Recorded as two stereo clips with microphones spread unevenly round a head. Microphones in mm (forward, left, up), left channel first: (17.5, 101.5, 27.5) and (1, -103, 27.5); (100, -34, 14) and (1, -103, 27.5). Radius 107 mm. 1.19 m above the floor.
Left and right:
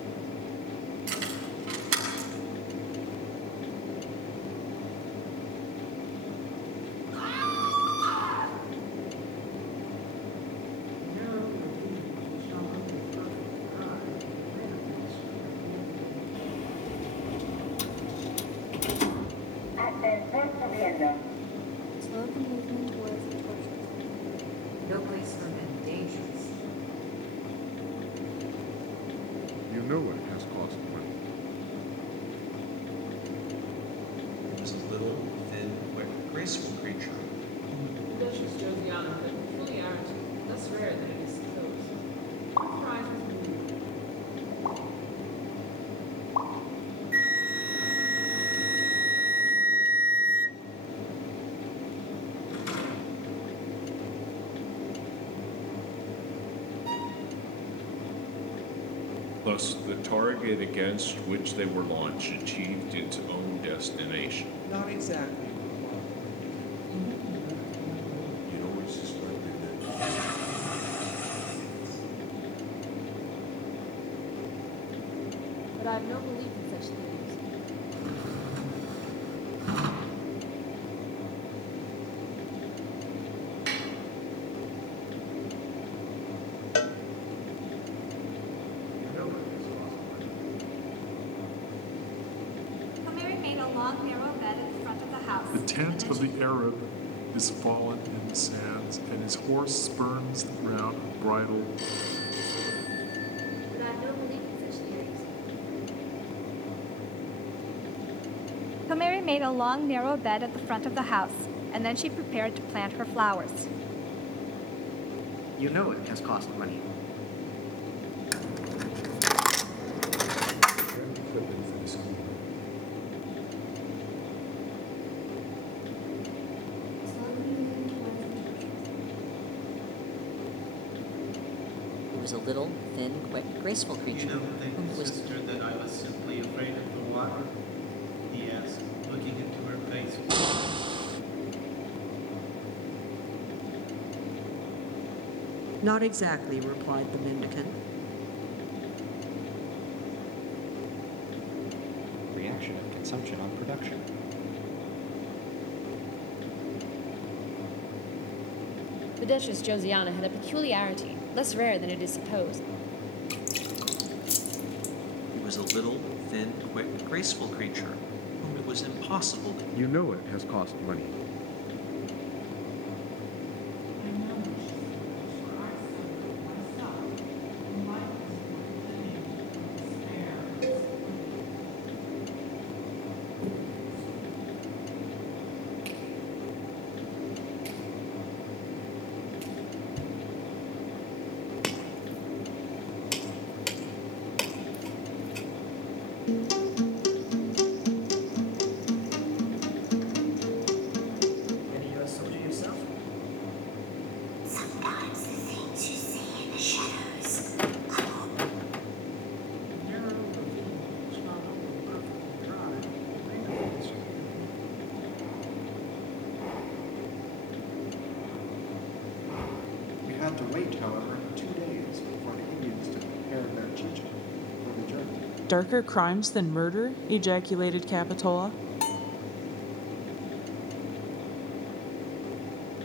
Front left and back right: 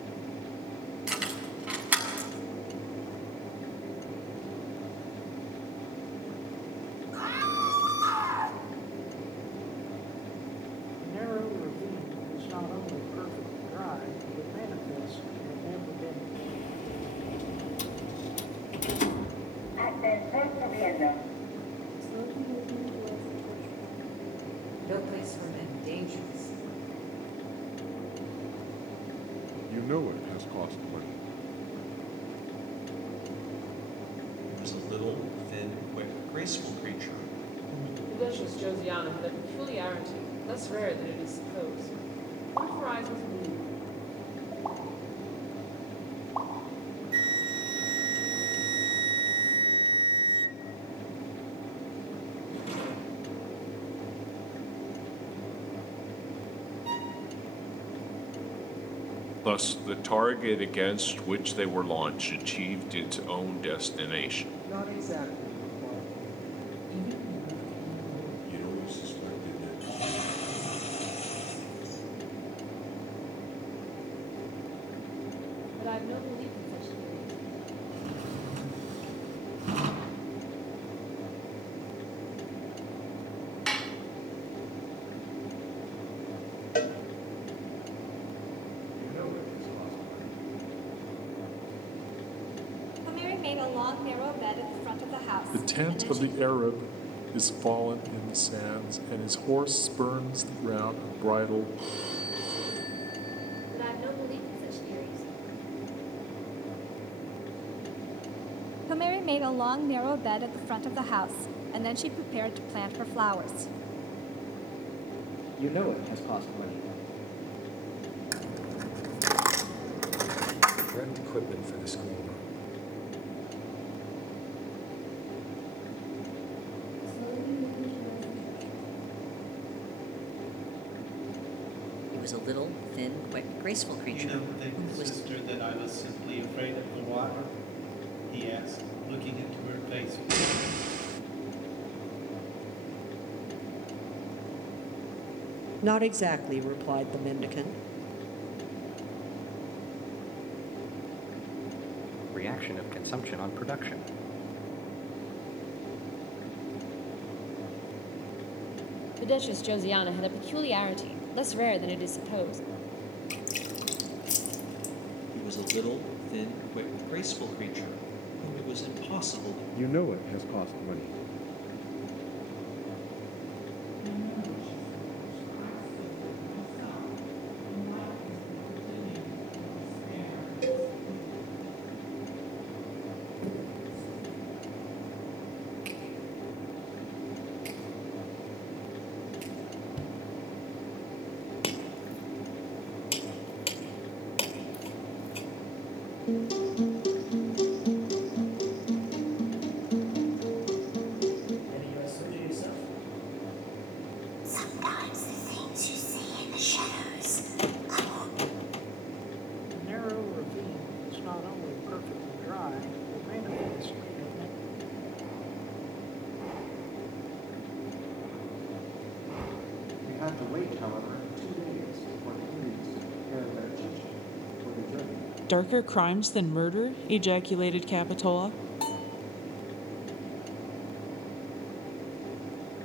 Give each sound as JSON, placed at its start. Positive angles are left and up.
{"t": 1.1, "sound": "keys jangling", "azimuth_deg": -60, "distance_m": 7.5}
{"t": 7.1, "sound": "a scream", "azimuth_deg": -80, "distance_m": 4.0}
{"t": 11.0, "sound": "a man speaking", "azimuth_deg": -60, "distance_m": 3.0}
{"t": 16.4, "sound": "a sliding door", "azimuth_deg": 30, "distance_m": 1.2}
{"t": 22.0, "sound": "a woman speaking", "azimuth_deg": 155, "distance_m": 2.5}
{"t": 24.8, "sound": "a woman speaking", "azimuth_deg": -135, "distance_m": 4.0}
{"t": 29.7, "sound": "a man speaking", "azimuth_deg": -130, "distance_m": 0.7}
{"t": 34.5, "sound": "a man speaking", "azimuth_deg": -140, "distance_m": 5.0}
{"t": 38.1, "sound": "a woman speaking", "azimuth_deg": -55, "distance_m": 5.0}
{"t": 42.6, "sound": "a pop", "azimuth_deg": 120, "distance_m": 4.0}
{"t": 47.1, "sound": "a flute", "azimuth_deg": -170, "distance_m": 0.5}
{"t": 52.5, "sound": "a rattle", "azimuth_deg": 100, "distance_m": 9.0}
{"t": 56.9, "sound": "a violin", "azimuth_deg": -125, "distance_m": 8.0}
{"t": 59.5, "sound": "a man speaking", "azimuth_deg": -50, "distance_m": 1.6}
{"t": 64.7, "sound": "a woman speaking", "azimuth_deg": 140, "distance_m": 3.0}
{"t": 66.9, "sound": "a woman speaking", "azimuth_deg": -165, "distance_m": 6.5}
{"t": 68.5, "sound": "a man speaking", "azimuth_deg": 30, "distance_m": 6.0}
{"t": 69.8, "sound": "a toilet flushing", "azimuth_deg": 5, "distance_m": 4.5}
{"t": 75.8, "sound": "a woman speaking", "azimuth_deg": 155, "distance_m": 1.6}
{"t": 77.9, "sound": "a drawer", "azimuth_deg": -130, "distance_m": 4.5}
{"t": 83.7, "sound": "dishes clattering", "azimuth_deg": -50, "distance_m": 3.0}
{"t": 86.8, "sound": "a cowbell", "azimuth_deg": 70, "distance_m": 1.2}
{"t": 89.0, "sound": "a man speaking", "azimuth_deg": -140, "distance_m": 5.0}
{"t": 93.0, "sound": "a woman speaking", "azimuth_deg": -110, "distance_m": 5.0}
{"t": 95.5, "sound": "a man speaking", "azimuth_deg": -100, "distance_m": 1.3}
{"t": 101.8, "sound": "a phone ringing", "azimuth_deg": 130, "distance_m": 5.0}
{"t": 103.7, "sound": "a woman speaking", "azimuth_deg": -145, "distance_m": 5.0}
{"t": 108.9, "sound": "a woman speaking", "azimuth_deg": -175, "distance_m": 0.5}
{"t": 115.6, "sound": "a man speaking", "azimuth_deg": 90, "distance_m": 1.6}
{"t": 118.3, "sound": "a dropped coin", "azimuth_deg": 175, "distance_m": 0.5}
{"t": 120.9, "sound": "a man speaking", "azimuth_deg": -55, "distance_m": 4.5}
{"t": 127.1, "sound": "a woman speaking", "azimuth_deg": 70, "distance_m": 9.0}
{"t": 132.1, "sound": "a man speaking", "azimuth_deg": -165, "distance_m": 1.2}
{"t": 134.1, "sound": "a man speaking", "azimuth_deg": -130, "distance_m": 6.5}
{"t": 140.3, "sound": "an explosion", "azimuth_deg": -160, "distance_m": 0.6}
{"t": 145.8, "sound": "a woman speaking", "azimuth_deg": -130, "distance_m": 1.1}
{"t": 152.3, "sound": "a man speaking", "azimuth_deg": -40, "distance_m": 1.3}
{"t": 159.2, "sound": "a woman speaking", "azimuth_deg": 35, "distance_m": 1.1}
{"t": 163.3, "sound": "dripping", "azimuth_deg": 20, "distance_m": 1.3}
{"t": 165.3, "sound": "a man speaking", "azimuth_deg": 65, "distance_m": 1.9}
{"t": 169.8, "sound": "a man speaking", "azimuth_deg": 60, "distance_m": 0.5}
{"t": 174.0, "sound": "a woman speaking", "azimuth_deg": 90, "distance_m": 10.0}
{"t": 180.6, "sound": "a cowbell", "azimuth_deg": -145, "distance_m": 2.5}
{"t": 183.4, "sound": "a finger snap", "azimuth_deg": -155, "distance_m": 9.0}
{"t": 190.0, "sound": "a thud", "azimuth_deg": -70, "distance_m": 1.7}
{"t": 191.6, "sound": "chopping", "azimuth_deg": -5, "distance_m": 3.0}
{"t": 196.3, "sound": "a guitar", "azimuth_deg": 90, "distance_m": 1.6}
{"t": 201.7, "sound": "a man speaking", "azimuth_deg": 60, "distance_m": 6.0}
{"t": 204.4, "sound": "whispering", "azimuth_deg": -80, "distance_m": 3.0}
{"t": 207.2, "sound": "a rattle", "azimuth_deg": 0, "distance_m": 1.3}
{"t": 209.7, "sound": "a man speaking", "azimuth_deg": -65, "distance_m": 4.0}
{"t": 213.5, "sound": "breathing", "azimuth_deg": 160, "distance_m": 0.5}
{"t": 220.0, "sound": "a man speaking", "azimuth_deg": 140, "distance_m": 3.5}
{"t": 225.5, "sound": "a woman speaking", "azimuth_deg": 15, "distance_m": 0.6}
{"t": 228.8, "sound": "a bell", "azimuth_deg": 60, "distance_m": 0.6}